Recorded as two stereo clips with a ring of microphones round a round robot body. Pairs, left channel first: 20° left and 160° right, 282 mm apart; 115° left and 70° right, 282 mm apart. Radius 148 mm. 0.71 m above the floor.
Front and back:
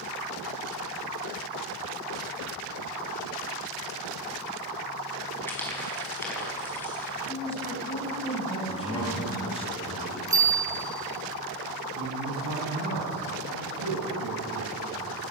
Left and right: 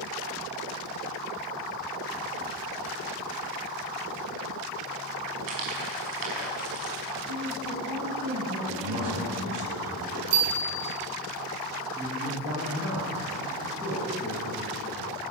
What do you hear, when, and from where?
5.5 s frying: 60° right, 5.5 m
7.3 s a woman speaking: 50° right, 5.5 m
8.7 s a man speaking: 80° right, 9.5 m
10.3 s a bicycle bell: 80° right, 5 m
12.0 s a man speaking: 150° right, 9.5 m